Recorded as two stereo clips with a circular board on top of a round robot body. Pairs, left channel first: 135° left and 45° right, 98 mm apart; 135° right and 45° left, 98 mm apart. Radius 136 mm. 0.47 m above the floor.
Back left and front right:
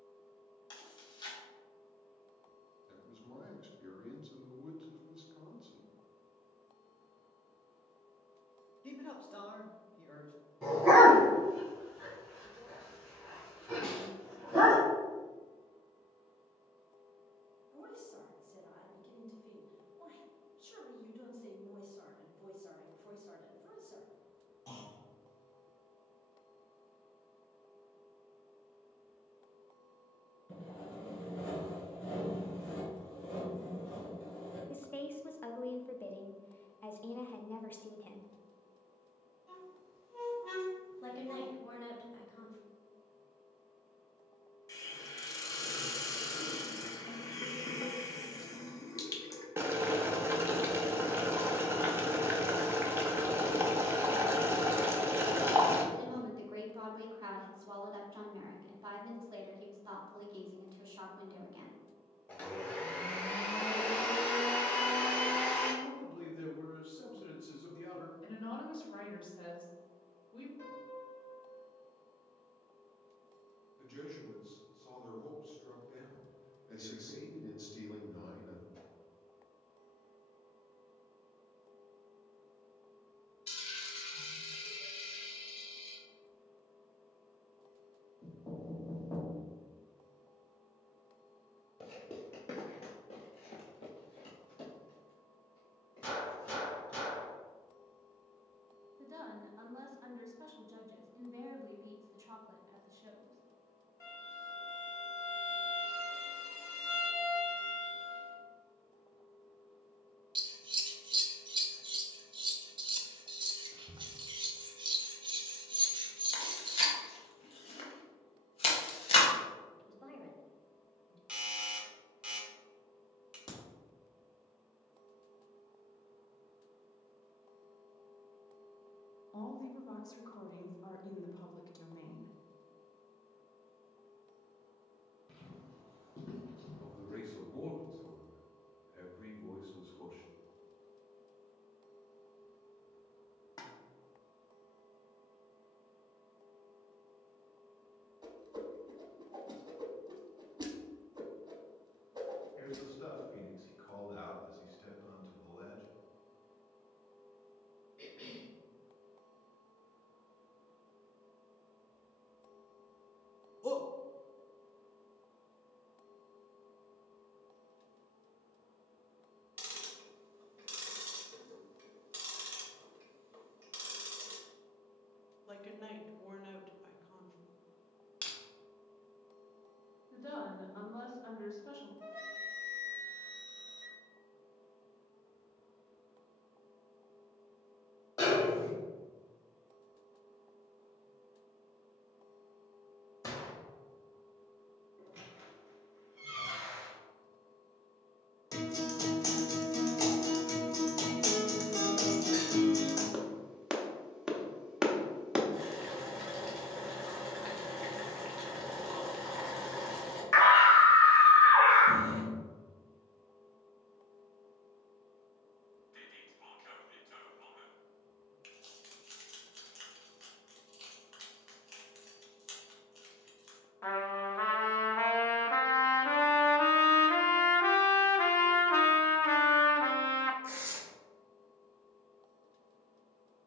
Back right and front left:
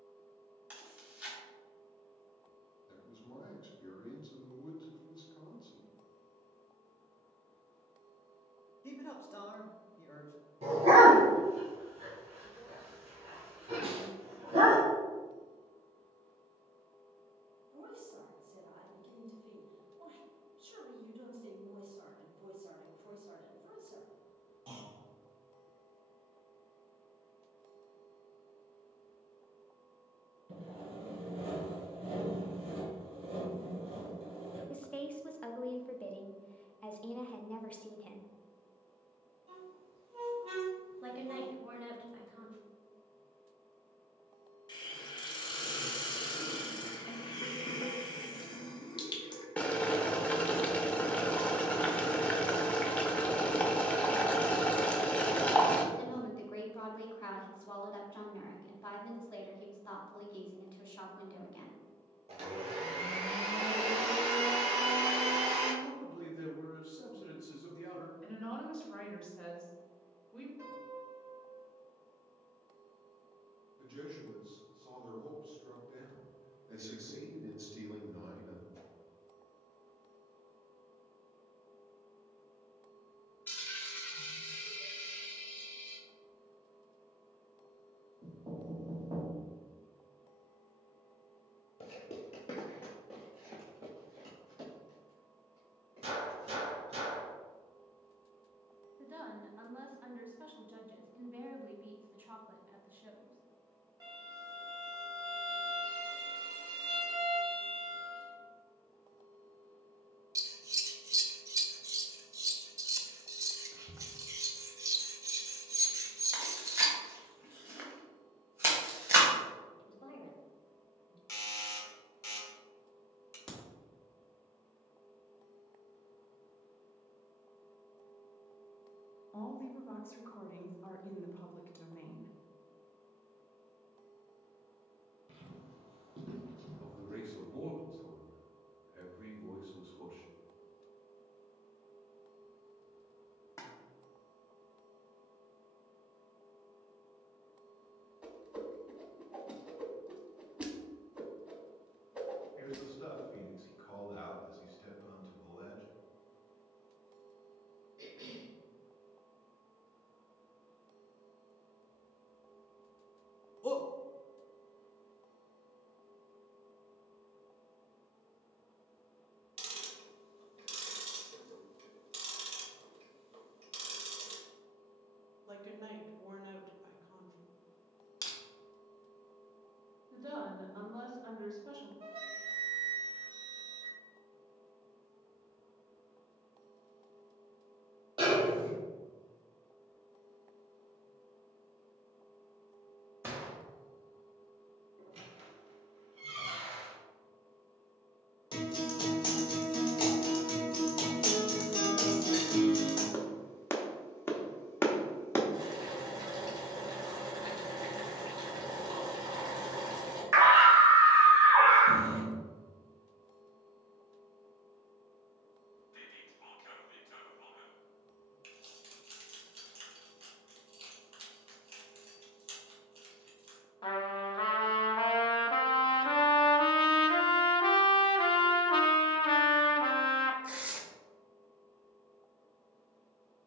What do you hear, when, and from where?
0.7 s chewing: 115° left, 1.5 m
2.9 s a man speaking: 125° right, 1.2 m
8.8 s a man speaking: 165° right, 1.0 m
10.6 s a dog barking: 50° left, 1.8 m
13.8 s a snare drum: 55° left, 0.9 m
17.7 s a woman speaking: 55° left, 1.8 m
24.7 s a clunk: 80° left, 1.9 m
30.5 s sawing: 55° left, 1.6 m
34.7 s a woman speaking: 170° left, 0.7 m
39.5 s a squeak: 45° left, 1.6 m
41.0 s a woman speaking: 110° left, 1.2 m
44.7 s a hiss: 175° right, 0.7 m
49.6 s boiling: 75° right, 0.8 m
55.9 s a woman speaking: 85° right, 1.1 m
62.3 s a blender: 60° left, 1.1 m
65.8 s a man speaking: 165° right, 1.2 m
68.2 s a woman speaking: 145° left, 1.4 m
70.6 s a piano: 90° left, 1.5 m
73.8 s a man speaking: 50° left, 1.5 m
76.7 s a man speaking: 95° left, 1.5 m
78.7 s a whoosh: 155° right, 1.5 m
83.5 s a dropped coin: 155° left, 1.0 m
88.2 s knocking: 90° left, 1.7 m
91.8 s footsteps: 135° right, 0.8 m; by 97.0 s 85° left, 3 m
96.0 s a gunshot: 55° left, 1.7 m
99.0 s a woman speaking: 15° right, 1.0 m
104.0 s a violin: 80° left, 1.7 m
110.3 s scissors: 10° right, 0.5 m
116.3 s chewing: 115° left, 0.7 m
119.8 s a woman speaking: 135° right, 1.1 m
121.3 s a doorbell: 115° right, 1.2 m
123.5 s a crack: 145° left, 1.4 m
129.3 s a woman speaking: 165° left, 0.9 m
135.3 s footsteps: 50° left, 1.0 m; by 137.2 s 120° left, 0.9 m
136.8 s a man speaking: 105° left, 1.7 m
143.6 s a splash: 175° left, 1.0 m
148.2 s a whoosh: 30° right, 0.8 m
152.6 s a man speaking: 175° left, 1.8 m
158.0 s a cough: 70° left, 0.9 m
163.6 s a shout: 175° left, 0.8 m
169.6 s ticking: 25° left, 0.7 m
175.5 s a woman speaking: 45° left, 1.0 m
178.2 s crushing: 155° right, 1.1 m
180.1 s a woman speaking: 80° left, 1.3 m
182.0 s a flute: 30° left, 0.8 m
188.2 s a snare drum: 80° left, 1.9 m
193.2 s a gunshot: 100° left, 1.5 m
195.0 s a squeak: 30° left, 1.1 m
198.5 s a guitar: 170° right, 0.9 m
203.1 s a clap: 115° right, 0.9 m
205.5 s boiling: 45° left, 1.7 m
210.3 s a scream: 90° left, 1.0 m
215.9 s whispering: 165° right, 1.3 m
218.4 s keys jangling: 40° left, 1.4 m
223.8 s a trumpet: 165° right, 0.6 m
230.4 s tearing paper: 15° right, 0.8 m